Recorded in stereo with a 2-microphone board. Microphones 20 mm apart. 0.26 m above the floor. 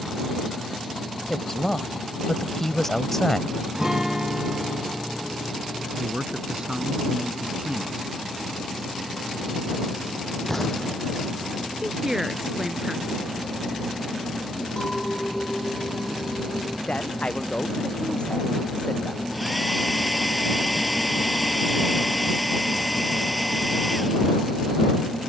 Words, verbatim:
It was locked, but the key was outside. They worship the sun and the key. See here, exclaimed Hunter. Then I will go to the king's head, said Duck.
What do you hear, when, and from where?
1.3 s a woman speaking: 15° left (ahead or behind)
3.8 s a guitar: 25° right (ahead or behind)
6.0 s a man speaking: 45° right (ahead or behind)
10.5 s an explosion: 15° left (ahead or behind)
11.8 s a woman speaking: 25° right (ahead or behind)
14.8 s a clink: 45° left (ahead or behind)
16.9 s a man speaking: 60° left (ahead or behind)
19.3 s a hair dryer: centre (ahead or behind)